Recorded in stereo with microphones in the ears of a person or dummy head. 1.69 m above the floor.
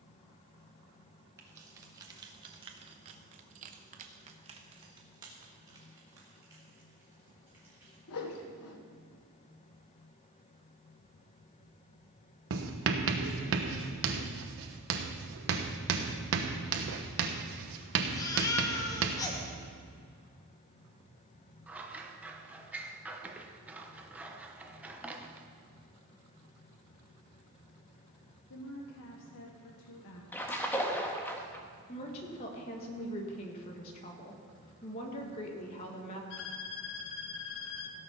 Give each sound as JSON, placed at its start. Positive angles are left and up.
{"t": 1.4, "sound": "keys jangling", "side_deg": -15, "distance_m": 1.9}
{"t": 8.1, "sound": "a whoosh", "side_deg": 75, "distance_m": 1.3}
{"t": 12.5, "sound": "writing", "side_deg": -70, "distance_m": 1.2}
{"t": 18.1, "sound": "a baby crying", "side_deg": 20, "distance_m": 1.2}
{"t": 21.7, "sound": "scissors", "side_deg": -5, "distance_m": 0.9}
{"t": 28.5, "sound": "a woman speaking", "side_deg": 70, "distance_m": 1.4}
{"t": 30.3, "sound": "a splash", "side_deg": 10, "distance_m": 1.1}
{"t": 31.9, "sound": "a woman speaking", "side_deg": 30, "distance_m": 2.0}
{"t": 36.3, "sound": "a violin", "side_deg": 60, "distance_m": 1.1}